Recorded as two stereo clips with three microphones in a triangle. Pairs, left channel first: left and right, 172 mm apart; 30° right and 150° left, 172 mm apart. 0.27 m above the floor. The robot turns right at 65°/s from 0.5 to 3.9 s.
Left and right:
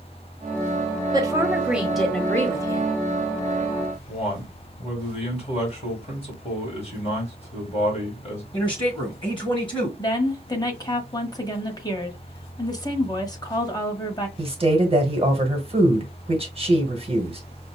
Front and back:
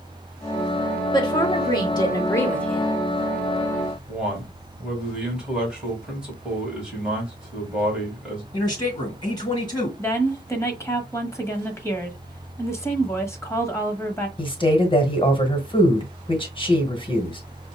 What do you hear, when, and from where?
1.1 s a woman speaking: 55° right, 1.3 m; by 2.9 s 55° left, 1.3 m
4.1 s a man speaking: 70° left, 1.8 m
8.5 s a man speaking: 30° left, 1.9 m
10.0 s a woman speaking: 35° left, 1.1 m
14.4 s a woman speaking: 70° right, 1.4 m